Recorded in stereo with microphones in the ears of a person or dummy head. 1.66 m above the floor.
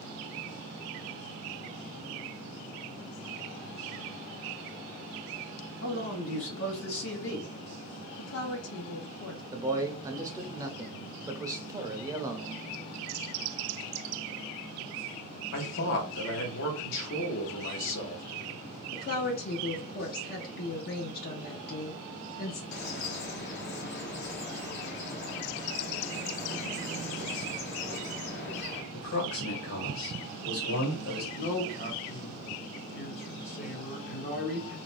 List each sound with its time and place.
5.8 s a man speaking: 50° left (ahead or behind), 0.7 m; by 7.5 s 75° left (ahead or behind), 1.3 m
8.2 s a woman speaking: 85° left, 0.6 m
9.5 s a man speaking: 15° right (ahead or behind), 0.6 m
15.5 s a man speaking: 70° left (ahead or behind), 1.0 m
18.9 s a woman speaking: 55° left (ahead or behind), 0.7 m
22.7 s a bird: 60° left (ahead or behind), 0.8 m
28.9 s a man speaking: 70° left (ahead or behind), 1.5 m
31.3 s a man speaking: 40° left (ahead or behind), 0.8 m